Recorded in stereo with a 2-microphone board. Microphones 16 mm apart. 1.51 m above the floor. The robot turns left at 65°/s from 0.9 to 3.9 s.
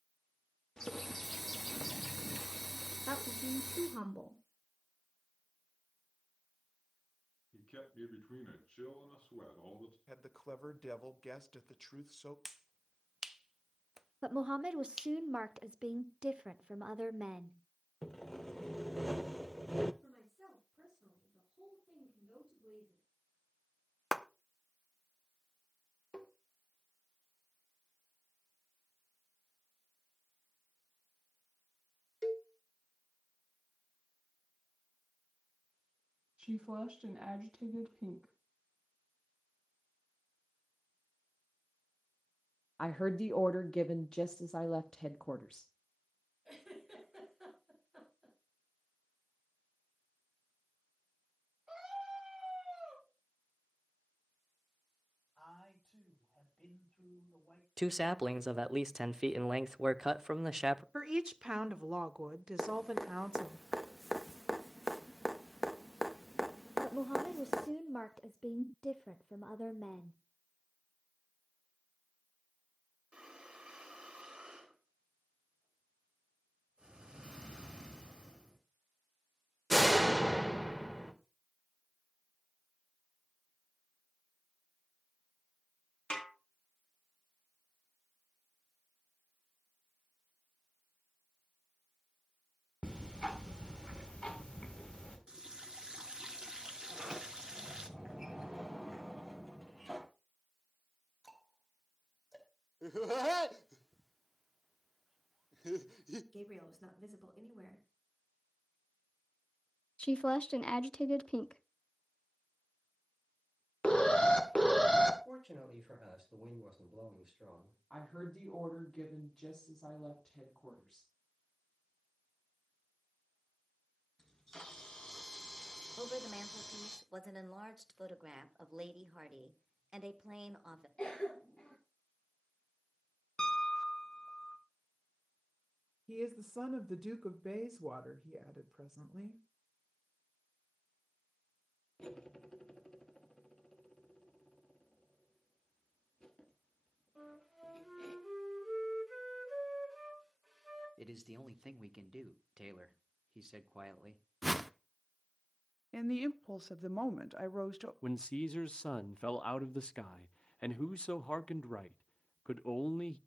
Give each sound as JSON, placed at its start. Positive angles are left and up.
{"t": 0.8, "sound": "a bird", "azimuth_deg": 90, "distance_m": 1.2}
{"t": 3.1, "sound": "a woman speaking", "azimuth_deg": -45, "distance_m": 1.0}
{"t": 7.5, "sound": "a man speaking", "side_deg": 85, "distance_m": 3.5}
{"t": 10.1, "sound": "a man speaking", "side_deg": 10, "distance_m": 1.0}
{"t": 12.4, "sound": "a finger snap", "side_deg": -25, "distance_m": 0.6}
{"t": 14.2, "sound": "a woman speaking", "side_deg": -65, "distance_m": 0.7}
{"t": 18.0, "sound": "sawing", "side_deg": 30, "distance_m": 0.6}
{"t": 20.0, "sound": "a woman speaking", "side_deg": -60, "distance_m": 9.5}
{"t": 24.1, "sound": "a clap", "side_deg": 15, "distance_m": 0.7}
{"t": 26.1, "sound": "tapping", "side_deg": 60, "distance_m": 1.0}
{"t": 32.2, "sound": "a cowbell", "side_deg": 15, "distance_m": 0.9}
{"t": 36.4, "sound": "a woman speaking", "side_deg": -85, "distance_m": 1.7}
{"t": 42.8, "sound": "a woman speaking", "side_deg": 50, "distance_m": 0.6}
{"t": 46.5, "sound": "a giggle", "side_deg": -20, "distance_m": 6.5}
{"t": 51.7, "sound": "a scream", "side_deg": -55, "distance_m": 9.0}
{"t": 55.4, "sound": "a man speaking", "side_deg": 80, "distance_m": 9.5}
{"t": 57.8, "sound": "a man speaking", "side_deg": -30, "distance_m": 0.6}
{"t": 60.9, "sound": "a woman speaking", "side_deg": -45, "distance_m": 0.8}
{"t": 62.6, "sound": "dripping", "side_deg": 10, "distance_m": 0.8}
{"t": 66.8, "sound": "a woman speaking", "side_deg": 30, "distance_m": 0.7}
{"t": 73.1, "sound": "breathing", "side_deg": -80, "distance_m": 3.5}
{"t": 79.7, "sound": "a door slam", "side_deg": 5, "distance_m": 1.6}
{"t": 86.1, "sound": "a snare drum", "side_deg": 75, "distance_m": 3.5}
{"t": 92.8, "sound": "ticking", "side_deg": 75, "distance_m": 3.5}
{"t": 95.3, "sound": "a running tap", "side_deg": -55, "distance_m": 1.4}
{"t": 96.9, "sound": "a sliding door", "side_deg": -30, "distance_m": 9.5}
{"t": 101.2, "sound": "ticking", "side_deg": 20, "distance_m": 3.5}
{"t": 102.8, "sound": "laughter", "side_deg": -20, "distance_m": 0.8}
{"t": 106.3, "sound": "a woman speaking", "side_deg": -15, "distance_m": 5.0}
{"t": 110.0, "sound": "a woman speaking", "side_deg": 85, "distance_m": 0.5}
{"t": 113.8, "sound": "an alarm", "side_deg": 65, "distance_m": 1.7}
{"t": 115.2, "sound": "a man speaking", "side_deg": -40, "distance_m": 7.0}
{"t": 117.9, "sound": "a woman speaking", "side_deg": 30, "distance_m": 3.5}
{"t": 124.2, "sound": "a camera shutter", "side_deg": 55, "distance_m": 7.0}
{"t": 126.0, "sound": "a woman speaking", "side_deg": -50, "distance_m": 1.2}
{"t": 131.0, "sound": "a cough", "side_deg": 75, "distance_m": 5.0}
{"t": 133.4, "sound": "a piano", "side_deg": 55, "distance_m": 1.4}
{"t": 136.1, "sound": "a woman speaking", "side_deg": -20, "distance_m": 0.8}
{"t": 142.0, "sound": "cutlery clinking", "side_deg": 50, "distance_m": 1.3}
{"t": 147.2, "sound": "a flute", "side_deg": -15, "distance_m": 8.0}
{"t": 151.0, "sound": "a man speaking", "side_deg": -35, "distance_m": 1.0}
{"t": 154.4, "sound": "a whoosh", "side_deg": 0, "distance_m": 0.7}
{"t": 155.9, "sound": "a woman speaking", "side_deg": 40, "distance_m": 0.7}
{"t": 158.0, "sound": "a man speaking", "side_deg": 70, "distance_m": 0.5}